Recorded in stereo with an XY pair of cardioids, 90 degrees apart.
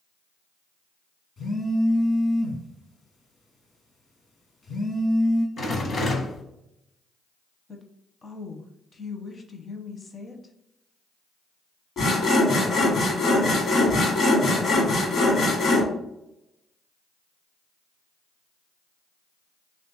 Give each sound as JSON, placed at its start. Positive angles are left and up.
{"t": 1.4, "sound": "a phone buzzing", "azimuth_deg": 50, "distance_m": 1.3}
{"t": 5.6, "sound": "a rattle", "azimuth_deg": 45, "distance_m": 1.1}
{"t": 7.7, "sound": "a woman speaking", "azimuth_deg": 40, "distance_m": 1.0}
{"t": 12.0, "sound": "sawing", "azimuth_deg": 60, "distance_m": 1.5}